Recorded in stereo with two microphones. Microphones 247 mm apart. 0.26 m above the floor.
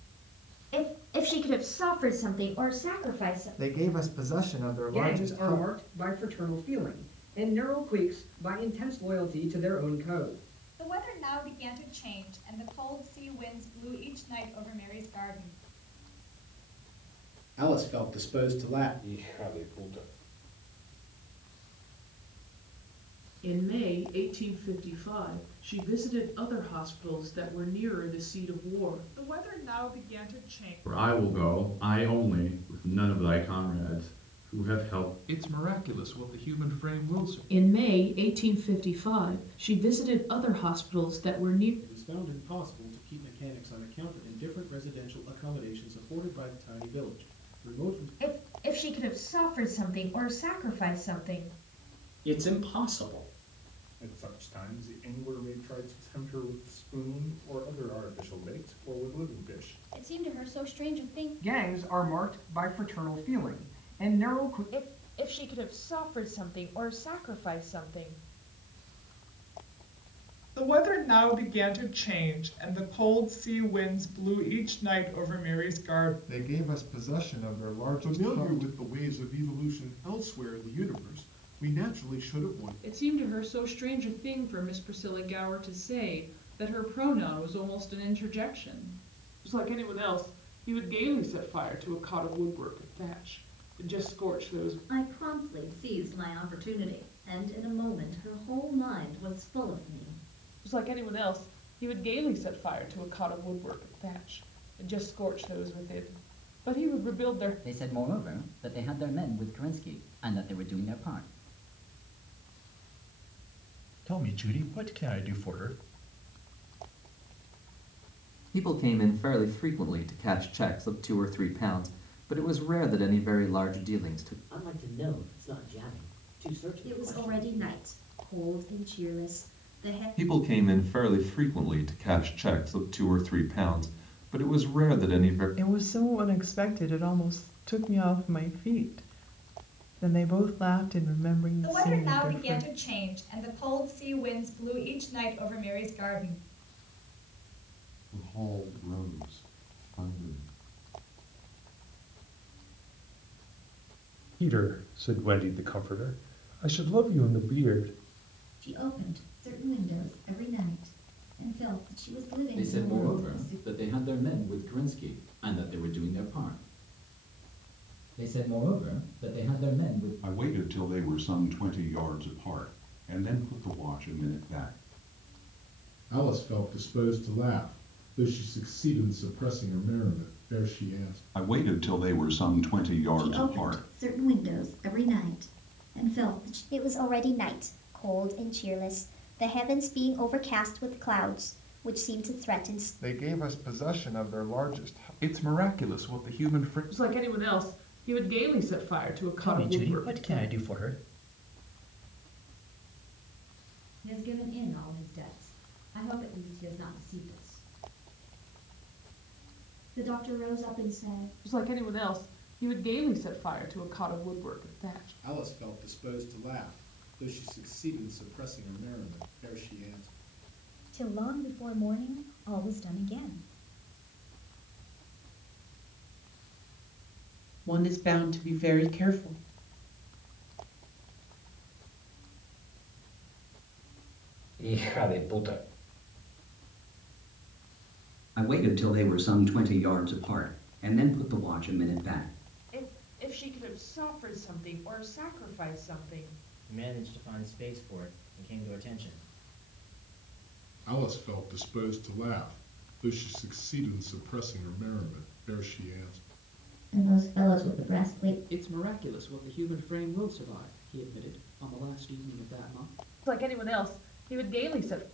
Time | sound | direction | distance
0.7 | a woman speaking | 30° left (ahead or behind) | 2 m
3.6 | a man speaking | 15° right (ahead or behind) | 2 m
4.9 | a man speaking | 50° right (ahead or behind) | 5.5 m
10.8 | a woman speaking | 35° left (ahead or behind) | 1.8 m
17.6 | a man speaking | 45° right (ahead or behind) | 4.5 m
19.0 | a man speaking | 10° right (ahead or behind) | 5 m
23.4 | a woman speaking | 65° right (ahead or behind) | 3 m
29.2 | a woman speaking | 65° right (ahead or behind) | 3 m
30.9 | a man speaking | 5° left (ahead or behind) | 3.5 m
35.3 | a woman speaking | 60° right (ahead or behind) | 2.5 m
37.5 | a woman speaking | 25° right (ahead or behind) | 2.5 m
41.8 | a man speaking | 25° right (ahead or behind) | 3 m
48.2 | a woman speaking | 35° left (ahead or behind) | 2 m
52.2 | a man speaking | 65° right (ahead or behind) | 3.5 m
54.0 | a man speaking | 10° right (ahead or behind) | 6 m
59.9 | a woman speaking | 30° right (ahead or behind) | 1.8 m
61.4 | a man speaking | 5° right (ahead or behind) | 2.5 m
64.7 | a woman speaking | 20° left (ahead or behind) | 1.0 m
70.6 | a woman speaking | 50° left (ahead or behind) | 1.3 m
76.3 | a man speaking | 30° left (ahead or behind) | 2 m
78.0 | a man speaking | 10° right (ahead or behind) | 2 m
82.8 | a woman speaking | 45° right (ahead or behind) | 2.5 m
89.5 | a woman speaking | 25° right (ahead or behind) | 1.9 m
94.9 | a woman speaking | 45° right (ahead or behind) | 4 m
100.7 | a woman speaking | 25° left (ahead or behind) | 1.3 m
107.6 | a man speaking | 5° right (ahead or behind) | 1.5 m
114.1 | a man speaking | 5° left (ahead or behind) | 1.1 m
118.5 | a man speaking | 15° left (ahead or behind) | 1.6 m
124.5 | a man speaking | 5° right (ahead or behind) | 6 m
126.8 | a woman speaking | 70° right (ahead or behind) | 3 m
130.2 | a man speaking | centre (ahead or behind) | 2 m
135.6 | a woman speaking | 5° left (ahead or behind) | 1.0 m
141.6 | a woman speaking | 30° left (ahead or behind) | 2.5 m
148.1 | a man speaking | 25° left (ahead or behind) | 1.9 m
154.4 | a man speaking | 20° right (ahead or behind) | 0.9 m
158.6 | a woman speaking | 60° right (ahead or behind) | 6 m
162.6 | a man speaking | 20° right (ahead or behind) | 4 m
168.2 | a man speaking | 30° right (ahead or behind) | 2.5 m
170.2 | a man speaking | 30° right (ahead or behind) | 1.6 m
176.1 | a man speaking | 45° right (ahead or behind) | 3 m
181.3 | a man speaking | 25° left (ahead or behind) | 1.3 m
183.2 | a woman speaking | 55° right (ahead or behind) | 4.5 m
186.7 | a woman speaking | 30° left (ahead or behind) | 1.4 m
193.0 | a man speaking | 5° left (ahead or behind) | 1.1 m
195.2 | a woman speaking | 10° right (ahead or behind) | 1.2 m
196.9 | a woman speaking | 60° right (ahead or behind) | 2.5 m
199.4 | a man speaking | centre (ahead or behind) | 1.2 m
204.0 | a woman speaking | 55° right (ahead or behind) | 2.5 m
210.0 | a woman speaking | 60° right (ahead or behind) | 4.5 m
211.4 | a woman speaking | 20° left (ahead or behind) | 1.5 m
215.2 | a man speaking | 35° right (ahead or behind) | 3 m
220.9 | a woman speaking | 25° left (ahead or behind) | 1.1 m
227.7 | a woman speaking | 40° left (ahead or behind) | 1.2 m
234.6 | a man speaking | 5° left (ahead or behind) | 3.5 m
238.4 | a man speaking | 50° right (ahead or behind) | 3 m
242.7 | a woman speaking | 35° left (ahead or behind) | 1.6 m
246.7 | a man speaking | 35° right (ahead or behind) | 6 m
250.9 | a man speaking | 55° right (ahead or behind) | 2.5 m
256.9 | a woman speaking | 30° right (ahead or behind) | 2.5 m
258.5 | a woman speaking | 25° right (ahead or behind) | 3 m
263.3 | a woman speaking | 5° left (ahead or behind) | 1.2 m